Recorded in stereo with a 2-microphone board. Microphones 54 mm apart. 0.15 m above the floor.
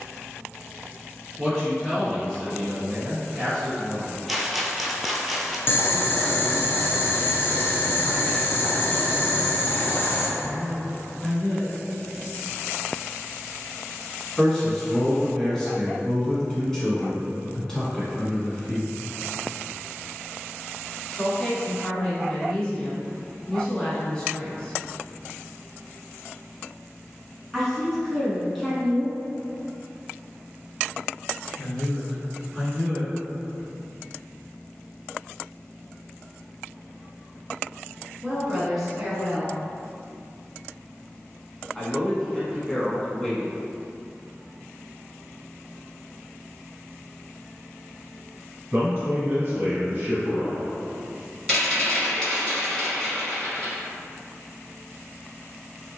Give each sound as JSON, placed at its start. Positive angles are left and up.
{"t": 1.4, "sound": "a man speaking", "side_deg": 15, "distance_m": 1.4}
{"t": 4.3, "sound": "a rattle", "side_deg": 0, "distance_m": 0.6}
{"t": 5.7, "sound": "boiling", "side_deg": 50, "distance_m": 0.7}
{"t": 10.4, "sound": "a man speaking", "side_deg": 20, "distance_m": 1.1}
{"t": 14.4, "sound": "a man speaking", "side_deg": 10, "distance_m": 1.0}
{"t": 21.1, "sound": "a woman speaking", "side_deg": 20, "distance_m": 1.0}
{"t": 27.5, "sound": "a woman speaking", "side_deg": 0, "distance_m": 1.2}
{"t": 31.6, "sound": "a man speaking", "side_deg": 0, "distance_m": 1.2}
{"t": 38.2, "sound": "a woman speaking", "side_deg": -5, "distance_m": 1.3}
{"t": 41.8, "sound": "a man speaking", "side_deg": 15, "distance_m": 1.1}
{"t": 48.7, "sound": "a man speaking", "side_deg": -30, "distance_m": 1.8}
{"t": 51.5, "sound": "a rattle", "side_deg": 20, "distance_m": 1.7}